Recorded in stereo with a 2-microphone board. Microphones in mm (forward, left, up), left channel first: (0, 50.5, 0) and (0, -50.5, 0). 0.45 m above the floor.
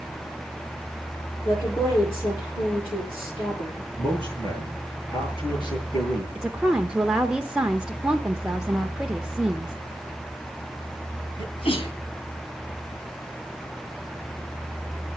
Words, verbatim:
Let the blade sent home to its stabbing. Most men have to accept their will. It's a crime to allow these signs to flaunt themselves in our prettiest scenes.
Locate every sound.
1.4 s a woman speaking: 55° left (ahead or behind), 8 m
4.0 s a man speaking: 50° left (ahead or behind), 8.5 m
6.3 s a woman speaking: 10° right (ahead or behind), 0.9 m
11.4 s a sneeze: 65° left (ahead or behind), 3.5 m